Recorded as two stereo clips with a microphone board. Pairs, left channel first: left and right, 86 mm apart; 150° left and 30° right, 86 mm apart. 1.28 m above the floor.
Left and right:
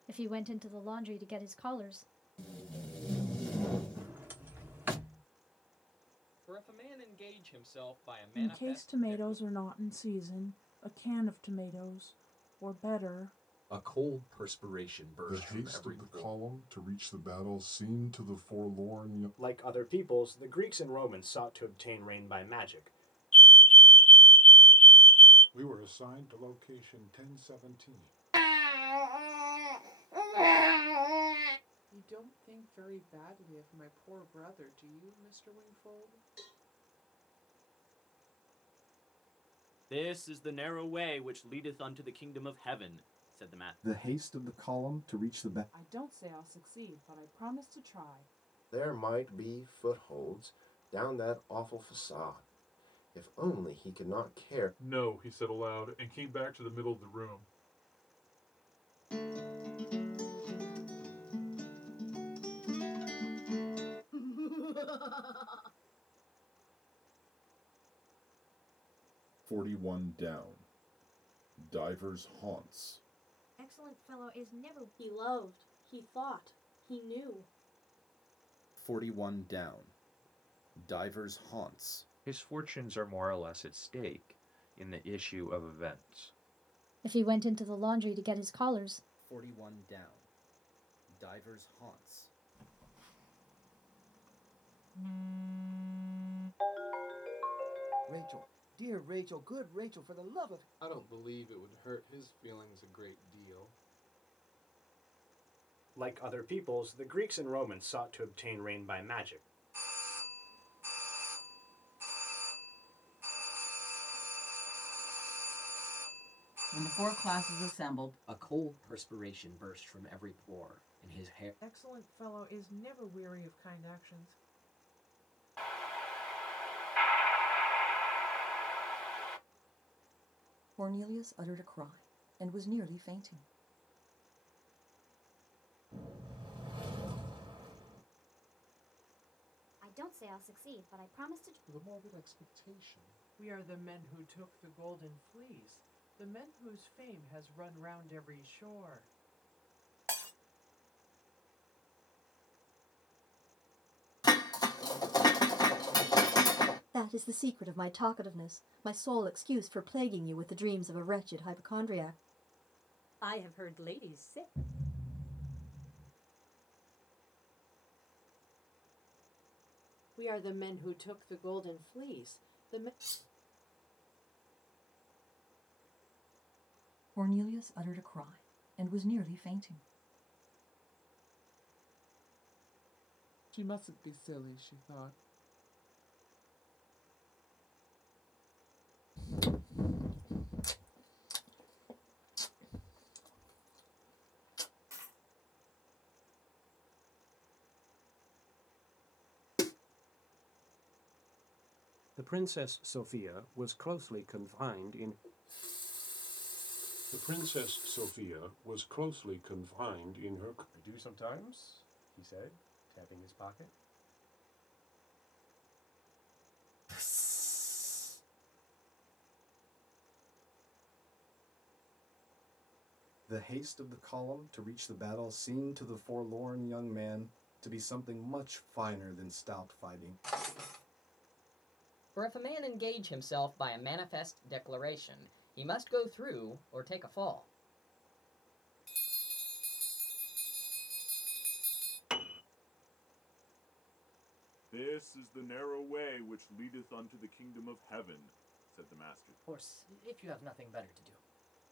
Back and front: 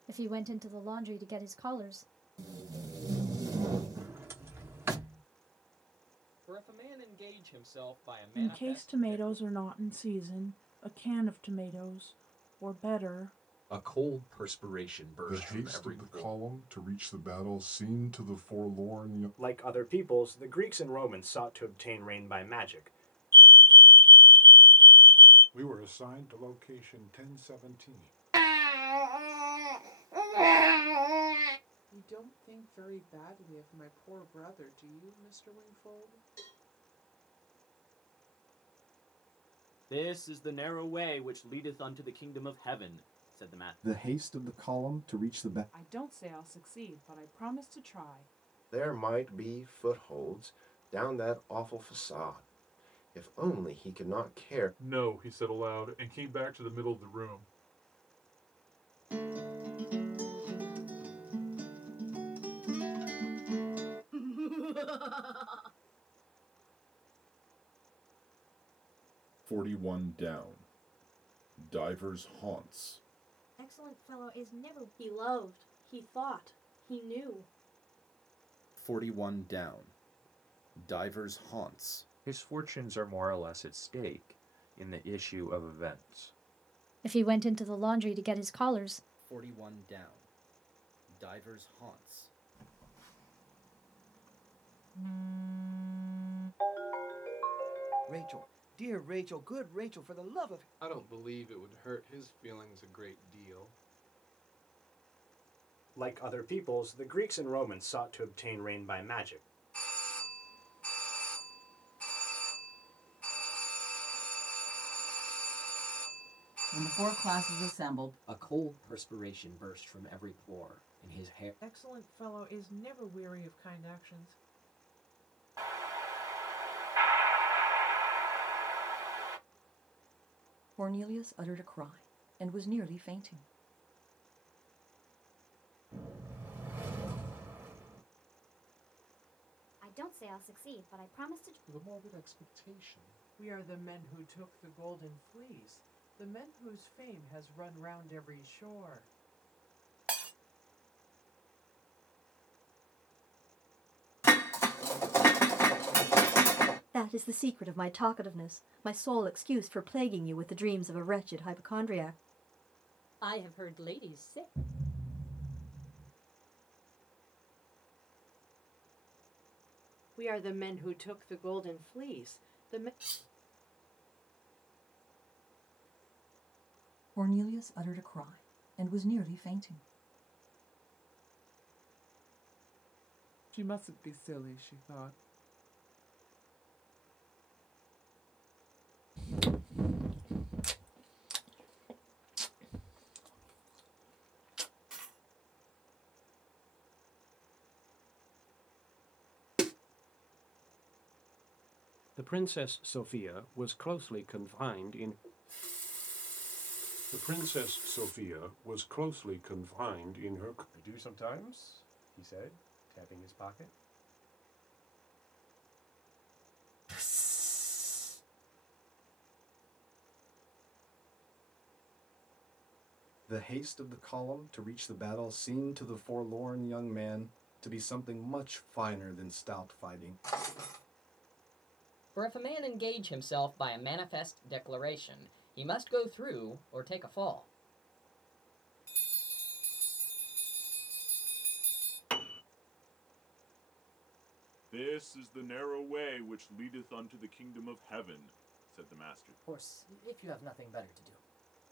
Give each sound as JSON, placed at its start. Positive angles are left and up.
{"t": 0.1, "sound": "a woman speaking", "azimuth_deg": -15, "distance_m": 0.6}
{"t": 2.4, "sound": "tape being pulled", "azimuth_deg": 10, "distance_m": 1.1}
{"t": 4.0, "sound": "a sliding door", "azimuth_deg": -50, "distance_m": 0.9}
{"t": 6.5, "sound": "a man speaking", "azimuth_deg": 10, "distance_m": 1.1}
{"t": 8.3, "sound": "a woman speaking", "azimuth_deg": 95, "distance_m": 0.6}
{"t": 13.7, "sound": "a man speaking", "azimuth_deg": -110, "distance_m": 1.3}
{"t": 15.3, "sound": "a man speaking", "azimuth_deg": -105, "distance_m": 1.3}
{"t": 19.4, "sound": "a man speaking", "azimuth_deg": 85, "distance_m": 0.9}
{"t": 23.3, "sound": "a fire alarm", "azimuth_deg": 145, "distance_m": 1.0}
{"t": 25.5, "sound": "a man speaking", "azimuth_deg": -95, "distance_m": 1.0}
{"t": 28.3, "sound": "a baby crying", "azimuth_deg": -65, "distance_m": 0.6}
{"t": 31.9, "sound": "a woman speaking", "azimuth_deg": -160, "distance_m": 1.1}
{"t": 36.4, "sound": "a cowbell", "azimuth_deg": -160, "distance_m": 1.5}
{"t": 39.9, "sound": "a man speaking", "azimuth_deg": 180, "distance_m": 0.7}
{"t": 43.8, "sound": "a man speaking", "azimuth_deg": -60, "distance_m": 0.9}
{"t": 45.7, "sound": "a woman speaking", "azimuth_deg": -125, "distance_m": 0.8}
{"t": 48.7, "sound": "a man speaking", "azimuth_deg": 75, "distance_m": 1.0}
{"t": 54.8, "sound": "a man speaking", "azimuth_deg": 20, "distance_m": 1.0}
{"t": 59.1, "sound": "a guitar", "azimuth_deg": 25, "distance_m": 0.6}
{"t": 64.1, "sound": "laughter", "azimuth_deg": 55, "distance_m": 0.5}
{"t": 69.5, "sound": "a man speaking", "azimuth_deg": -120, "distance_m": 0.7}
{"t": 73.6, "sound": "a woman speaking", "azimuth_deg": -165, "distance_m": 1.4}
{"t": 75.0, "sound": "a woman speaking", "azimuth_deg": 85, "distance_m": 0.9}
{"t": 78.8, "sound": "a man speaking", "azimuth_deg": 115, "distance_m": 0.6}
{"t": 82.3, "sound": "a man speaking", "azimuth_deg": -20, "distance_m": 0.5}
{"t": 87.0, "sound": "a woman speaking", "azimuth_deg": -115, "distance_m": 0.5}
{"t": 89.2, "sound": "a man speaking", "azimuth_deg": 40, "distance_m": 0.9}
{"t": 92.5, "sound": "a phone buzzing", "azimuth_deg": -160, "distance_m": 1.7}
{"t": 96.6, "sound": "a ringtone", "azimuth_deg": 175, "distance_m": 0.7}
{"t": 98.1, "sound": "a man speaking", "azimuth_deg": -115, "distance_m": 0.5}
{"t": 100.8, "sound": "a man speaking", "azimuth_deg": 70, "distance_m": 0.9}
{"t": 106.0, "sound": "a man speaking", "azimuth_deg": -155, "distance_m": 1.1}
{"t": 109.7, "sound": "a doorbell", "azimuth_deg": -140, "distance_m": 1.0}
{"t": 116.7, "sound": "a woman speaking", "azimuth_deg": 15, "distance_m": 1.3}
{"t": 118.3, "sound": "a man speaking", "azimuth_deg": -175, "distance_m": 1.1}
{"t": 121.6, "sound": "a woman speaking", "azimuth_deg": 130, "distance_m": 0.8}
{"t": 125.6, "sound": "an explosion", "azimuth_deg": 10, "distance_m": 1.4}
{"t": 130.8, "sound": "a woman speaking", "azimuth_deg": -100, "distance_m": 0.7}
{"t": 135.9, "sound": "a whoosh", "azimuth_deg": -95, "distance_m": 1.4}
{"t": 139.8, "sound": "a woman speaking", "azimuth_deg": -140, "distance_m": 1.1}
{"t": 141.7, "sound": "a man speaking", "azimuth_deg": -90, "distance_m": 1.1}
{"t": 143.4, "sound": "a woman speaking", "azimuth_deg": -160, "distance_m": 1.2}
{"t": 150.1, "sound": "breaking glass", "azimuth_deg": -90, "distance_m": 1.2}
{"t": 154.2, "sound": "dishes clattering", "azimuth_deg": 100, "distance_m": 0.7}
{"t": 156.9, "sound": "a woman speaking", "azimuth_deg": -100, "distance_m": 0.7}
{"t": 163.2, "sound": "a woman speaking", "azimuth_deg": 140, "distance_m": 0.7}
{"t": 164.6, "sound": "a thud", "azimuth_deg": -160, "distance_m": 1.7}
{"t": 170.2, "sound": "a woman speaking", "azimuth_deg": 75, "distance_m": 0.9}
{"t": 173.0, "sound": "cutlery clinking", "azimuth_deg": -100, "distance_m": 0.8}
{"t": 177.2, "sound": "a woman speaking", "azimuth_deg": -160, "distance_m": 1.4}
{"t": 183.5, "sound": "a woman speaking", "azimuth_deg": 85, "distance_m": 0.6}
{"t": 189.2, "sound": "chewing", "azimuth_deg": 50, "distance_m": 0.6}
{"t": 194.9, "sound": "a dropped coin", "azimuth_deg": -110, "distance_m": 1.2}
{"t": 199.6, "sound": "a snare drum", "azimuth_deg": 50, "distance_m": 0.8}
{"t": 202.2, "sound": "a man speaking", "azimuth_deg": -140, "distance_m": 0.5}
{"t": 205.2, "sound": "a running tap", "azimuth_deg": 80, "distance_m": 1.1}
{"t": 207.1, "sound": "a man speaking", "azimuth_deg": -95, "distance_m": 1.0}
{"t": 210.7, "sound": "a man speaking", "azimuth_deg": 110, "distance_m": 0.9}
{"t": 216.9, "sound": "a hiss", "azimuth_deg": -110, "distance_m": 1.3}
{"t": 223.3, "sound": "a man speaking", "azimuth_deg": -135, "distance_m": 1.1}
{"t": 230.2, "sound": "a drawer", "azimuth_deg": 180, "distance_m": 0.9}
{"t": 232.2, "sound": "a man speaking", "azimuth_deg": 125, "distance_m": 0.7}
{"t": 238.9, "sound": "a bell", "azimuth_deg": 175, "distance_m": 0.9}
{"t": 242.1, "sound": "a piano", "azimuth_deg": -155, "distance_m": 0.5}
{"t": 244.7, "sound": "a man speaking", "azimuth_deg": 55, "distance_m": 0.7}
{"t": 249.5, "sound": "a man speaking", "azimuth_deg": -170, "distance_m": 1.1}